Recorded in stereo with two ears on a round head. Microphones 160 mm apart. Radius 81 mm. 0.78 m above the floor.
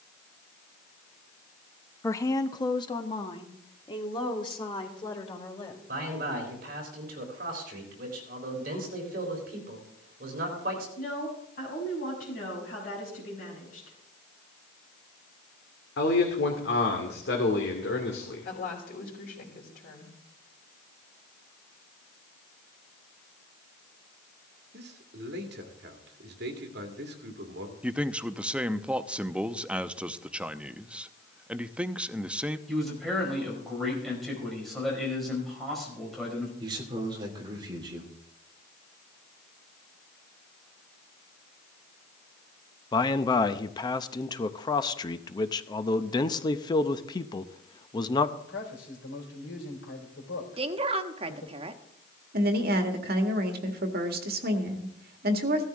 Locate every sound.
2.0 s a woman speaking: 15° left (ahead or behind), 0.8 m; by 5.8 s 30° left (ahead or behind), 3.5 m
5.9 s a man speaking: 55° right (ahead or behind), 4 m
11.0 s a woman speaking: 50° left (ahead or behind), 6 m
16.0 s a man speaking: 65° left (ahead or behind), 1.9 m
18.4 s a woman speaking: 55° left (ahead or behind), 3 m
24.7 s a man speaking: 65° right (ahead or behind), 2 m
27.8 s a man speaking: 5° right (ahead or behind), 0.6 m
32.7 s a man speaking: centre (ahead or behind), 5 m
36.6 s a man speaking: 25° right (ahead or behind), 3 m
42.9 s a man speaking: 20° left (ahead or behind), 0.6 m
48.4 s a man speaking: 75° left (ahead or behind), 4 m
50.6 s a woman speaking: 35° right (ahead or behind), 1.2 m
52.3 s a woman speaking: 60° right (ahead or behind), 1.8 m